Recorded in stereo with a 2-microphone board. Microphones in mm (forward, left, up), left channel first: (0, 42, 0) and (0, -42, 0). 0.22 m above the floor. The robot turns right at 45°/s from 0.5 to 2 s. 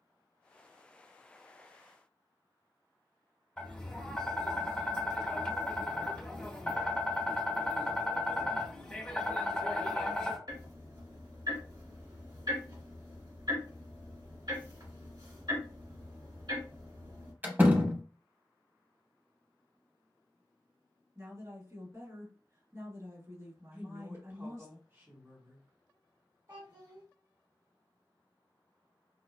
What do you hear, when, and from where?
3.6 s tapping: 10° left (ahead or behind), 1.5 m
10.5 s ticking: 60° right (ahead or behind), 1.9 m
17.4 s a door slam: 25° right (ahead or behind), 0.8 m
21.1 s a woman speaking: 45° right (ahead or behind), 2.5 m
23.7 s a woman speaking: 30° right (ahead or behind), 1.7 m
26.5 s a child speaking: 45° right (ahead or behind), 1.5 m